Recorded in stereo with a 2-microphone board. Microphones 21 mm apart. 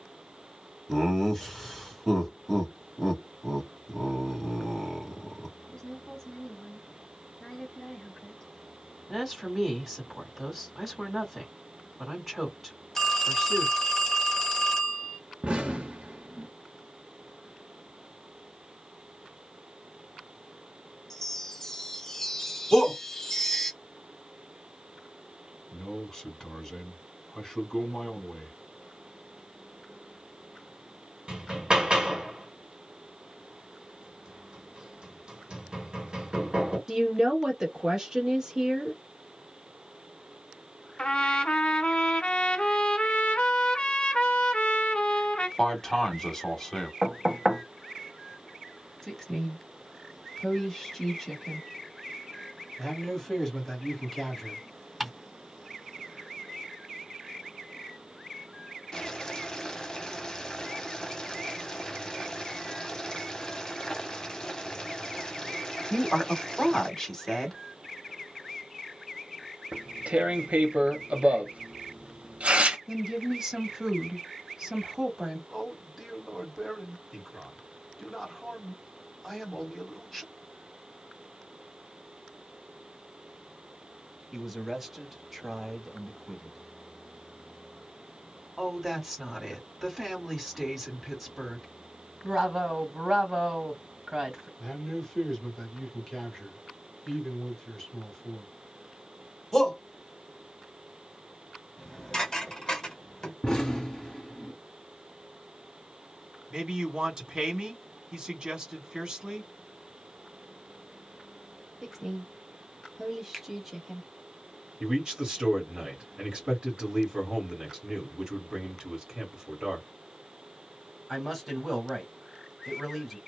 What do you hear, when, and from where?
0.9 s laughter: 10° left (ahead or behind), 1.4 m
5.7 s a woman speaking: 20° left (ahead or behind), 1.6 m
9.1 s a woman speaking: centre (ahead or behind), 1.7 m
12.9 s a phone ringing: 15° left (ahead or behind), 0.8 m
15.4 s an explosion: 60° right (ahead or behind), 0.9 m
21.1 s a chime: 25° left (ahead or behind), 0.6 m
22.7 s a shout: 15° left (ahead or behind), 1.3 m
25.7 s a man speaking: 25° left (ahead or behind), 1.7 m
31.3 s hammering: 40° right (ahead or behind), 1.5 m
36.9 s a woman speaking: 15° right (ahead or behind), 1.1 m
41.0 s a trumpet: 50° left (ahead or behind), 0.6 m
45.6 s a man speaking: 20° left (ahead or behind), 1.0 m
47.0 s knocking: 20° right (ahead or behind), 0.7 m
49.0 s a woman speaking: 15° left (ahead or behind), 1.1 m
52.8 s a man speaking: 15° left (ahead or behind), 1.5 m
55.0 s ticking: centre (ahead or behind), 1.7 m
58.9 s boiling: 35° left (ahead or behind), 0.7 m
65.9 s a woman speaking: 20° left (ahead or behind), 1.0 m
69.7 s tearing paper: 85° right, 0.9 m
72.9 s a woman speaking: 25° right (ahead or behind), 1.2 m
75.5 s a man speaking: 15° left (ahead or behind), 1.7 m
84.3 s a man speaking: 5° right (ahead or behind), 1.0 m
88.6 s a woman speaking: centre (ahead or behind), 1.8 m
92.2 s a woman speaking: 30° right (ahead or behind), 1.6 m
94.6 s a man speaking: 20° left (ahead or behind), 1.4 m
99.5 s a shout: 15° left (ahead or behind), 1.0 m
101.8 s dishes clattering: 35° left (ahead or behind), 1.0 m
103.4 s an explosion: 30° left (ahead or behind), 1.4 m
106.5 s a man speaking: 35° right (ahead or behind), 1.6 m
111.8 s a woman speaking: 5° right (ahead or behind), 1.0 m
113.3 s a finger snap: 10° left (ahead or behind), 0.9 m
114.8 s a man speaking: 25° right (ahead or behind), 1.6 m
121.1 s a man speaking: 10° left (ahead or behind), 1.2 m